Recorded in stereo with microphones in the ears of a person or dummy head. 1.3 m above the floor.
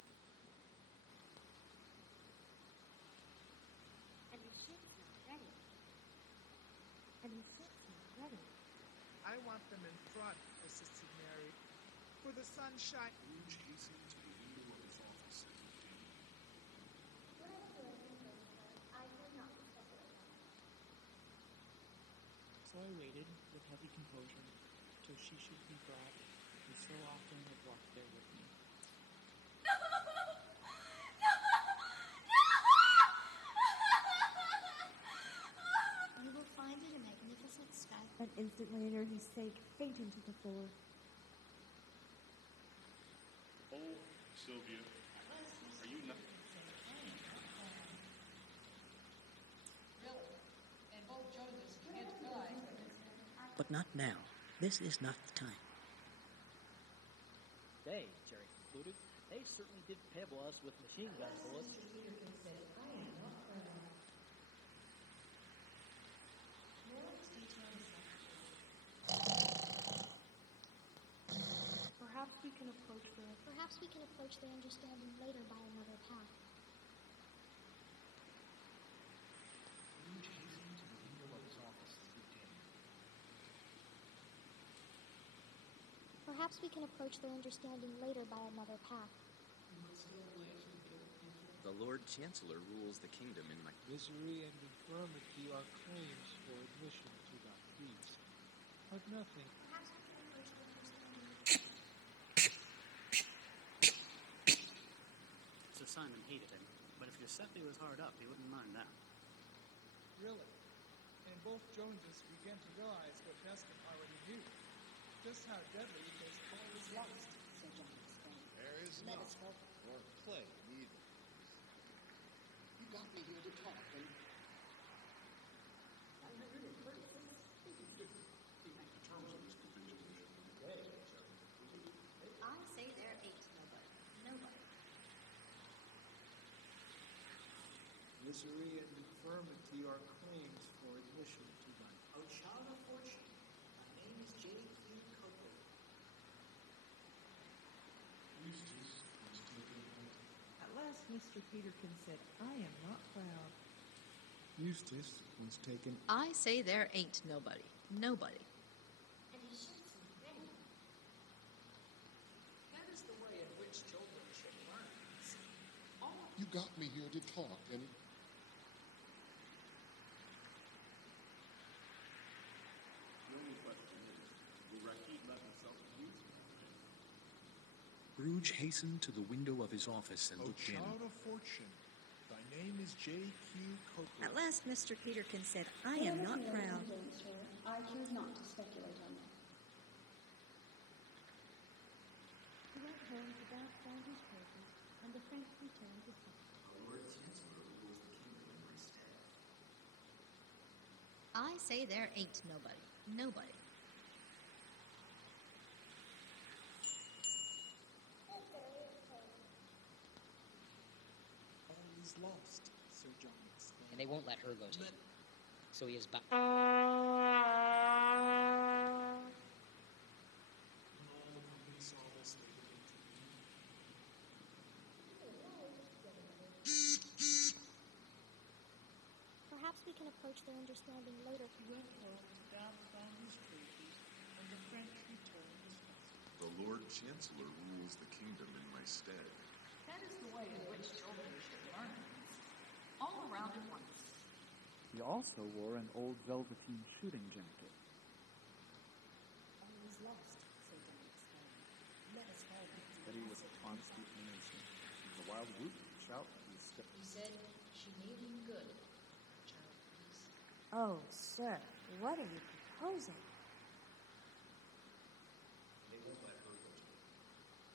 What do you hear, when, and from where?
4.3 s a woman speaking: 10° left (ahead or behind), 3 m
7.2 s a woman speaking: 10° right (ahead or behind), 1.6 m
9.2 s a woman speaking: 60° left (ahead or behind), 0.8 m
13.2 s a man speaking: 80° right, 3 m
17.4 s a woman speaking: 10° right (ahead or behind), 6.5 m
22.6 s a woman speaking: 35° right (ahead or behind), 1.2 m
29.6 s a scream: centre (ahead or behind), 1.7 m
36.2 s a woman speaking: 60° left (ahead or behind), 2.5 m
38.2 s a woman speaking: 15° left (ahead or behind), 0.8 m
43.7 s a man speaking: 5° right (ahead or behind), 2.5 m
45.1 s a woman speaking: 40° right (ahead or behind), 8 m
50.0 s a woman speaking: centre (ahead or behind), 8 m
51.8 s a woman speaking: 15° left (ahead or behind), 10 m
53.6 s a man speaking: 55° right (ahead or behind), 0.5 m
57.9 s a man speaking: 10° left (ahead or behind), 0.7 m
61.0 s a woman speaking: 45° right (ahead or behind), 6 m
66.8 s a woman speaking: 40° right (ahead or behind), 8 m
69.0 s snoring: 15° right (ahead or behind), 0.8 m
72.0 s a woman speaking: 10° right (ahead or behind), 2.5 m
73.5 s a woman speaking: 25° left (ahead or behind), 1.7 m
80.0 s a man speaking: 5° left (ahead or behind), 7.5 m
86.3 s a woman speaking: 25° left (ahead or behind), 0.8 m
89.7 s a woman speaking: 35° left (ahead or behind), 9.5 m
91.6 s a man speaking: 55° left (ahead or behind), 0.6 m
93.8 s a man speaking: 40° right (ahead or behind), 0.6 m
99.6 s a woman speaking: 85° left, 6 m
101.5 s tape being pulled: 45° right (ahead or behind), 0.9 m
105.7 s a man speaking: 70° right (ahead or behind), 0.6 m
110.2 s a woman speaking: 55° right (ahead or behind), 1.4 m
116.5 s a man speaking: 35° right (ahead or behind), 3 m
118.5 s a man speaking: 45° right (ahead or behind), 1.5 m
122.8 s a man speaking: 30° right (ahead or behind), 3 m
126.2 s a man speaking: 10° right (ahead or behind), 4.5 m
128.9 s a man speaking: 70° left (ahead or behind), 8.5 m
130.6 s a man speaking: 20° right (ahead or behind), 6.5 m
132.4 s a woman speaking: 55° right (ahead or behind), 3.5 m
138.2 s a man speaking: 70° right (ahead or behind), 2.5 m
142.1 s a man speaking: 75° right (ahead or behind), 5 m
148.3 s a man speaking: 30° right (ahead or behind), 9.5 m
150.6 s a woman speaking: 50° left (ahead or behind), 1.3 m
154.6 s a man speaking: 65° right (ahead or behind), 1.0 m
156.1 s a woman speaking: 65° left (ahead or behind), 0.7 m
159.3 s a woman speaking: 5° left (ahead or behind), 6.5 m
162.7 s a woman speaking: 85° left, 4.5 m
166.4 s a man speaking: 30° left (ahead or behind), 1.1 m
173.3 s a man speaking: 85° right, 2.5 m
178.2 s a man speaking: 55° left (ahead or behind), 0.8 m
180.4 s a man speaking: 60° left (ahead or behind), 1.2 m
184.2 s a woman speaking: 55° right (ahead or behind), 0.7 m
185.9 s a woman speaking: 30° left (ahead or behind), 3.5 m
192.7 s a woman speaking: 40° right (ahead or behind), 2 m
196.6 s a man speaking: 80° right, 9.5 m
201.3 s a woman speaking: 60° right (ahead or behind), 0.9 m
206.8 s a bell: 25° left (ahead or behind), 1.3 m
208.3 s a child speaking: 15° left (ahead or behind), 4.5 m
211.7 s a man speaking: 80° left, 1.8 m
213.9 s a man speaking: 35° left (ahead or behind), 0.7 m
216.3 s a trumpet: 35° left (ahead or behind), 1.0 m
220.9 s a man speaking: 75° left (ahead or behind), 5.5 m
225.1 s a woman speaking: 25° right (ahead or behind), 6 m
226.7 s a phone buzzing: 80° left, 1.2 m
229.5 s a woman speaking: 35° right (ahead or behind), 0.5 m
231.6 s a woman speaking: 45° right (ahead or behind), 3 m
236.3 s a man speaking: 75° right (ahead or behind), 1.7 m
239.9 s a woman speaking: 5° left (ahead or behind), 10 m
244.9 s a man speaking: 10° right (ahead or behind), 0.5 m
249.6 s a man speaking: 50° right (ahead or behind), 2.5 m
253.0 s a man speaking: 15° left (ahead or behind), 1.1 m
256.9 s a woman speaking: centre (ahead or behind), 7 m
260.7 s a woman speaking: 15° right (ahead or behind), 0.9 m
265.8 s a man speaking: 75° right (ahead or behind), 5 m